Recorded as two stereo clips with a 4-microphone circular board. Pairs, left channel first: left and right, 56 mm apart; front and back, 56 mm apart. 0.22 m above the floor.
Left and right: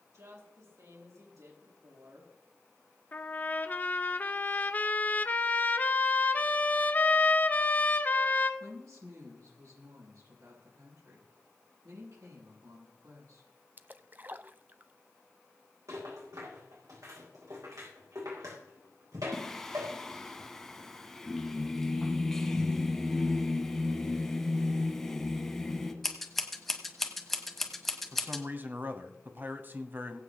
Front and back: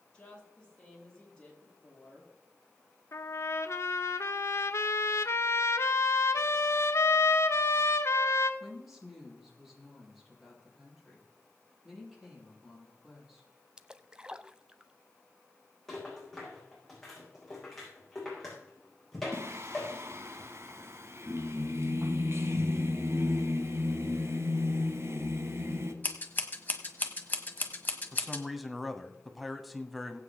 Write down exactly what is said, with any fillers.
just the same as you did before. When this news was noised about the country, many came upon the quest. For some reason or other, the pirates seemed very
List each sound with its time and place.
0.1 s a woman speaking: 70° right, 6 m; by 2.3 s 75° right, 7 m
3.1 s a trumpet: 35° left, 0.9 m
8.6 s a woman speaking: 95° right, 7.5 m
13.8 s a splash: 115° right, 0.5 m
15.9 s a rattle: 85° right, 6.5 m
19.3 s singing: 170° left, 1.3 m
26.0 s scissors: 5° left, 1.4 m
28.1 s a man speaking: 90° right, 1.1 m